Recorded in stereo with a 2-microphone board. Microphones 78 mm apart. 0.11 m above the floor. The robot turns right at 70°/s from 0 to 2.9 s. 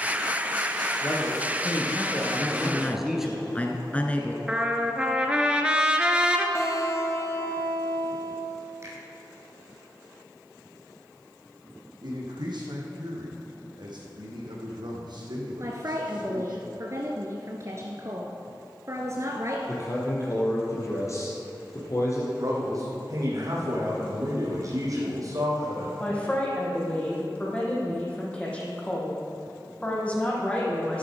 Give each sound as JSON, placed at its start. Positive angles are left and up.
{"t": 1.0, "sound": "a man speaking", "azimuth_deg": 55, "distance_m": 2.5}
{"t": 2.4, "sound": "a man speaking", "side_deg": 20, "distance_m": 1.1}
{"t": 4.5, "sound": "a trumpet", "side_deg": -15, "distance_m": 1.3}
{"t": 6.5, "sound": "a guitar", "side_deg": 40, "distance_m": 2.5}
{"t": 8.8, "sound": "a finger snap", "side_deg": -40, "distance_m": 3.5}
{"t": 12.0, "sound": "a man speaking", "side_deg": -70, "distance_m": 4.5}
{"t": 15.6, "sound": "a woman speaking", "side_deg": -40, "distance_m": 1.4}
{"t": 19.7, "sound": "a man speaking", "side_deg": 40, "distance_m": 3.0}
{"t": 22.4, "sound": "a man speaking", "side_deg": -50, "distance_m": 5.5}
{"t": 26.0, "sound": "a woman speaking", "side_deg": 20, "distance_m": 4.0}